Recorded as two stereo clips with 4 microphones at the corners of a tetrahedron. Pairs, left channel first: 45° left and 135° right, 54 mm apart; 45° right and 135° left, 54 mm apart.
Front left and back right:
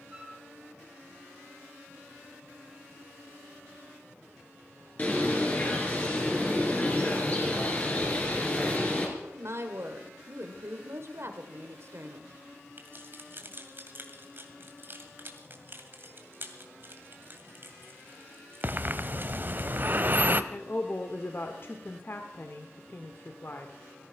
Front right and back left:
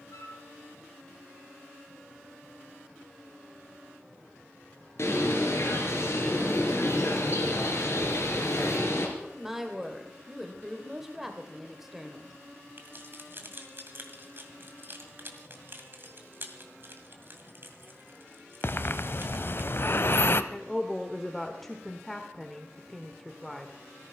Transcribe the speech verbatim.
My word, you improved most rapidly in externals. An obol is about twopence halfpenny, the Phoenix replied.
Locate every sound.
0.1 s a flute: 60° right, 2 m
5.0 s a bird: 10° right, 4 m
9.2 s a woman speaking: 140° right, 2 m
12.8 s keys jangling: straight behind, 1.9 m
18.6 s breathing: 85° right, 0.7 m
20.5 s a woman speaking: 40° left, 1.1 m